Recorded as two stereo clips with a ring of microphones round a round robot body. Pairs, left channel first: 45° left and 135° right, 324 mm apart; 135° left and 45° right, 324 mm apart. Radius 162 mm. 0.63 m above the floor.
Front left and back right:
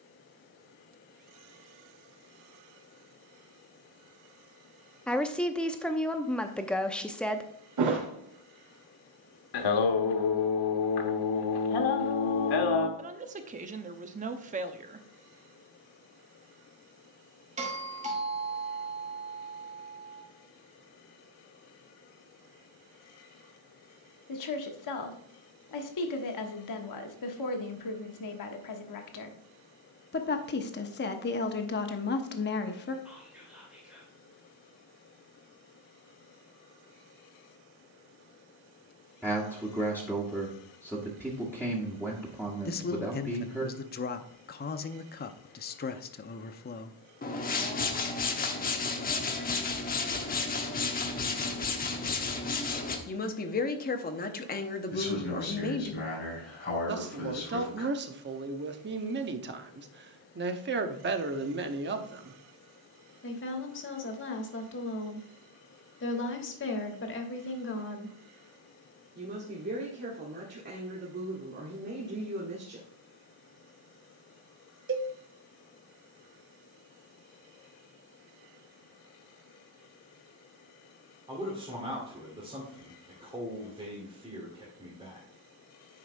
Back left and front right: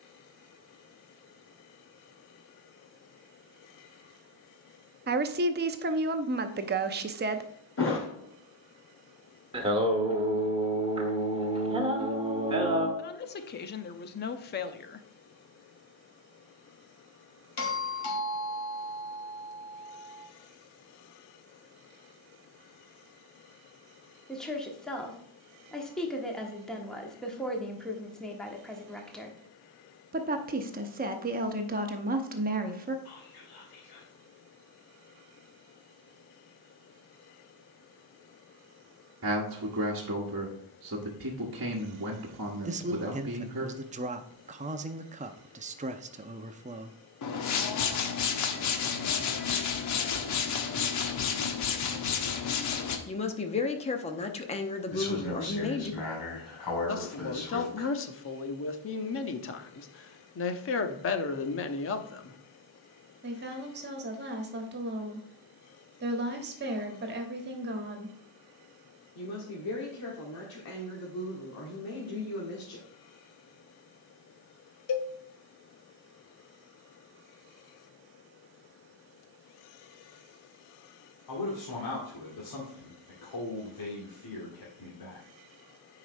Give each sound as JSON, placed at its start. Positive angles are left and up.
{"t": 5.1, "sound": "a woman speaking", "azimuth_deg": -40, "distance_m": 0.6}
{"t": 7.8, "sound": "a thud", "azimuth_deg": -175, "distance_m": 3.0}
{"t": 9.5, "sound": "singing", "azimuth_deg": 30, "distance_m": 1.2}
{"t": 13.0, "sound": "a woman speaking", "azimuth_deg": 170, "distance_m": 0.6}
{"t": 17.6, "sound": "a doorbell", "azimuth_deg": 160, "distance_m": 1.8}
{"t": 24.3, "sound": "a woman speaking", "azimuth_deg": 50, "distance_m": 1.3}
{"t": 30.1, "sound": "a woman speaking", "azimuth_deg": 5, "distance_m": 0.8}
{"t": 33.0, "sound": "whispering", "azimuth_deg": 140, "distance_m": 3.0}
{"t": 39.2, "sound": "a man speaking", "azimuth_deg": -55, "distance_m": 1.3}
{"t": 42.6, "sound": "a man speaking", "azimuth_deg": 10, "distance_m": 0.6}
{"t": 47.2, "sound": "a whoosh", "azimuth_deg": 105, "distance_m": 1.1}
{"t": 53.1, "sound": "a woman speaking", "azimuth_deg": 80, "distance_m": 0.8}
{"t": 54.9, "sound": "a man speaking", "azimuth_deg": 105, "distance_m": 5.0}
{"t": 56.9, "sound": "a man speaking", "azimuth_deg": 175, "distance_m": 0.9}
{"t": 63.2, "sound": "a woman speaking", "azimuth_deg": 5, "distance_m": 1.5}
{"t": 69.2, "sound": "a woman speaking", "azimuth_deg": 170, "distance_m": 1.6}
{"t": 74.9, "sound": "a cowbell", "azimuth_deg": 170, "distance_m": 0.8}
{"t": 81.3, "sound": "a man speaking", "azimuth_deg": 150, "distance_m": 2.0}